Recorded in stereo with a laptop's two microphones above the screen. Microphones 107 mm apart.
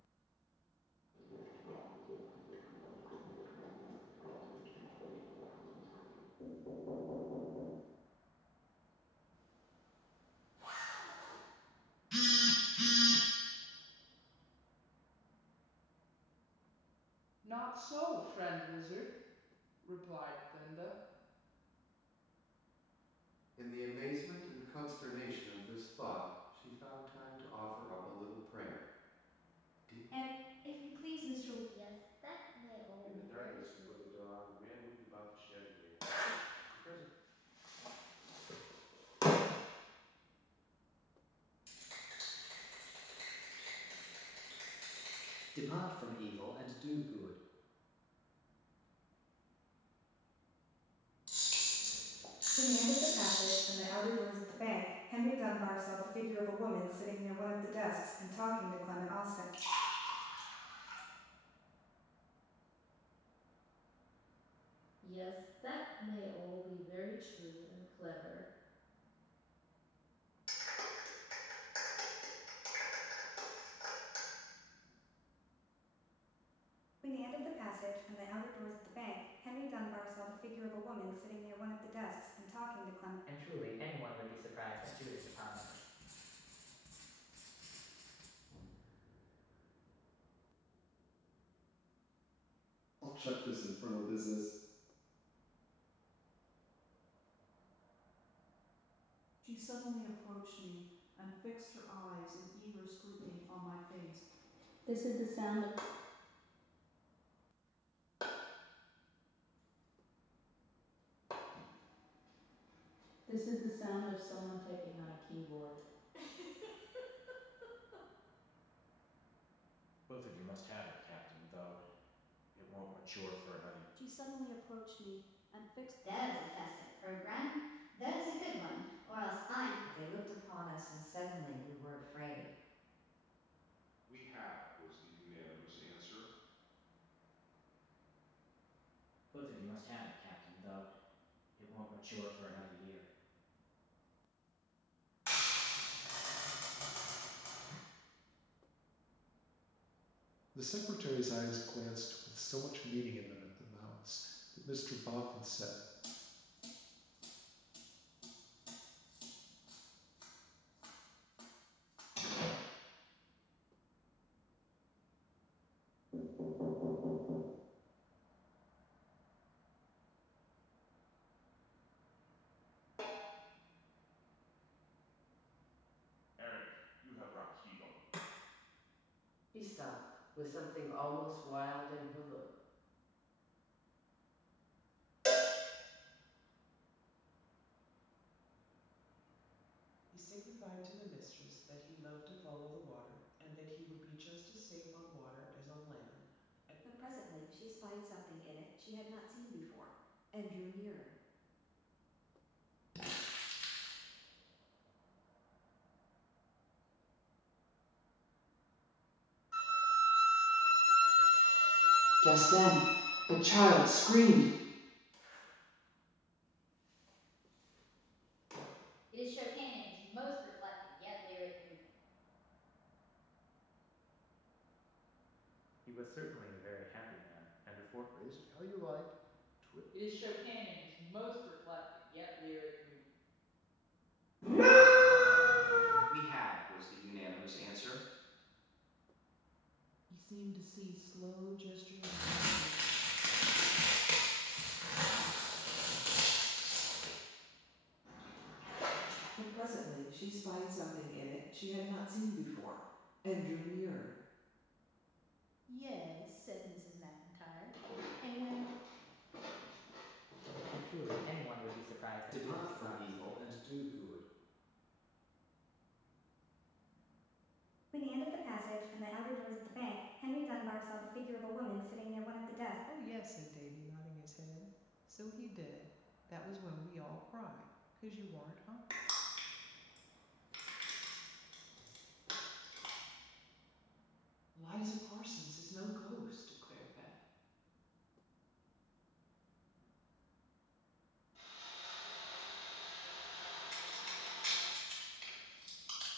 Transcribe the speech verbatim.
"Not so, friend Lizard," replied Glinda. In the amazement and consternation of this thought, she found time to offer up a little prayer. Did and if you please, Mister Wickham. Yes, that may all In the darkness before the dawn, a man moved about the shed again. Present. Depart from evil and do good. In the end of the passage, and the outer doors of the bank, Henry Dunbar saw the figure of a woman sitting near one of the desks and talking to Clement Austin. Yes, that may all be very true and clever. In the end of the passage, and the outer doors of the bank, Henry Dunbar saw the figure of a woman sitting near one of the desks and talking to Clement. And truly, anyone would be surprised at Judith upon this. I'll check this infernal business. She suddenly approached me and fixed her eyes in eager scrutiny on my face. This is the sound of... This is the sound of someone typing on a keyboard. Both of you must have it, Captain, though it won't mature for another... She suddenly approached me and fixed... There's a classic program. There's a good one. Or else I'm... They looked upon us and suddenly we were afraid. We have, was the unanimous answer. Both of you must have it, Captain, though it won't mature for another year. The secretary's eyes glanced with so much meaning in them at the mouse that Mister Boffin said, Eric, you have Rakeel. He stopped, with something almost wild in her look. He signified to the mistress that he loved to follow the water, and that he would be just as safe on water as on land. But presently she spied something in it she had not seen before, and drew nearer. Just then, a child screamed. It is Chopin in its most reflective yet lyric movement. He was certainly a very happy man, and a for- Phrase it how you like. Twi- it is Chopin in its most reflective yet lyric movement. No! We have, was the unanimous answer. He seemed to see slow gesturing fingers. But presently she spied something in it she had not seen before, and drew nearer. Yes, said Missus McIntyre, and when... And truly, anyone would be surprised at Depart Judith's from evil and do good. In the end of the passage, and the outer doors of the bank, Henry Dunbar saw the figure of a woman sitting near one of the desks. Oh yes, said Davy, nodding his head. So he did. That was when we all cried, 'cause you weren't home. Liza Parsons is no ghost, declared Beth.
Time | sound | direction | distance
1.1 | boiling | 45° left (ahead or behind) | 1.8 m
6.4 | knocking | 70° left (ahead or behind) | 1.2 m
9.3 | a zipper | 30° right (ahead or behind) | 0.9 m
12.1 | a phone buzzing | centre (ahead or behind) | 0.5 m
17.4 | a woman speaking | 70° right (ahead or behind) | 0.7 m
23.6 | a man speaking | 30° left (ahead or behind) | 1.9 m
30.1 | a woman speaking | 20° left (ahead or behind) | 1.1 m
31.7 | a woman speaking | 25° right (ahead or behind) | 0.7 m
33.0 | a man speaking | 35° left (ahead or behind) | 2.0 m
36.0 | a zipper | 35° left (ahead or behind) | 0.6 m
41.7 | a finger snap | 60° left (ahead or behind) | 1.9 m
45.5 | a man speaking | 10° left (ahead or behind) | 0.6 m
51.3 | a camera shutter | 15° left (ahead or behind) | 1.3 m
52.6 | a woman speaking | 10° left (ahead or behind) | 1.5 m
59.5 | a splash | 35° left (ahead or behind) | 1.0 m
65.0 | a woman speaking | 40° left (ahead or behind) | 1.4 m
70.5 | a clap | 55° left (ahead or behind) | 0.9 m
77.0 | a woman speaking | 5° right (ahead or behind) | 1.2 m
83.3 | a man speaking | 20° left (ahead or behind) | 1.5 m
84.8 | writing | 30° right (ahead or behind) | 0.7 m
88.4 | an explosion | 60° left (ahead or behind) | 1.6 m
93.0 | a man speaking | 30° left (ahead or behind) | 1.4 m
99.4 | a woman speaking | 15° left (ahead or behind) | 0.8 m
103.2 | typing on a keyboard | 65° right (ahead or behind) | 0.6 m
105.8 | chopping | 40° left (ahead or behind) | 0.8 m
111.5 | typing on a keyboard | 30° left (ahead or behind) | 1.2 m
116.1 | a giggle | 15° left (ahead or behind) | 1.3 m
120.1 | a man speaking | 30° left (ahead or behind) | 0.6 m
124.0 | a woman speaking | 40° left (ahead or behind) | 0.6 m
126.0 | a woman speaking | 65° left (ahead or behind) | 1.7 m
129.8 | a woman speaking | 50° left (ahead or behind) | 1.6 m
134.1 | a man speaking | 10° right (ahead or behind) | 1.2 m
139.3 | a man speaking | 35° left (ahead or behind) | 0.9 m
145.3 | frying | 20° left (ahead or behind) | 1.3 m
150.6 | a man speaking | 10° left (ahead or behind) | 0.5 m
156.0 | a dropped coin | 45° left (ahead or behind) | 0.7 m
162.2 | a door slam | 70° left (ahead or behind) | 1.0 m
166.1 | knocking | 20° right (ahead or behind) | 0.7 m
173.0 | a snare drum | 25° left (ahead or behind) | 1.5 m
176.4 | a man speaking | 40° left (ahead or behind) | 0.9 m
178.1 | chopping | 60° right (ahead or behind) | 0.7 m
179.5 | a woman speaking | 20° left (ahead or behind) | 1.7 m
185.2 | a cowbell | 10° left (ahead or behind) | 0.7 m
190.1 | a woman speaking | 10° left (ahead or behind) | 1.3 m
196.8 | a woman speaking | 5° right (ahead or behind) | 0.9 m
202.9 | crumpling | 15° left (ahead or behind) | 0.8 m
209.5 | a flute | 5° right (ahead or behind) | 1.1 m
212.2 | a woman speaking | 45° left (ahead or behind) | 1.2 m
215.1 | a zipper | 5° left (ahead or behind) | 1.0 m
219.1 | a woman speaking | 50° left (ahead or behind) | 1.6 m
225.9 | a man speaking | 20° left (ahead or behind) | 0.5 m
228.1 | a man speaking | 5° right (ahead or behind) | 0.6 m
229.9 | a woman speaking | 45° right (ahead or behind) | 1.0 m
234.4 | a scream | 20° left (ahead or behind) | 1.8 m
236.1 | a man speaking | 15° left (ahead or behind) | 1.7 m
240.1 | a woman speaking | 55° right (ahead or behind) | 0.5 m
242.0 | a crack | 15° right (ahead or behind) | 0.5 m
248.1 | a splash | 40° left (ahead or behind) | 1.5 m
249.4 | a woman speaking | 50° left (ahead or behind) | 1.0 m
255.7 | a woman speaking | 25° right (ahead or behind) | 0.7 m
257.7 | footsteps | 35° left (ahead or behind) | 1.0 m
260.7 | a man speaking | 45° left (ahead or behind) | 0.5 m
262.3 | a man speaking | 30° left (ahead or behind) | 1.9 m
267.9 | a woman speaking | 20° left (ahead or behind) | 1.1 m
272.9 | a woman speaking | 5° right (ahead or behind) | 0.6 m
278.9 | crushing | 50° right (ahead or behind) | 0.8 m
284.6 | a woman speaking | 15° left (ahead or behind) | 1.8 m
291.4 | sawing | 75° left (ahead or behind) | 0.9 m
293.7 | a crack | 5° left (ahead or behind) | 1.1 m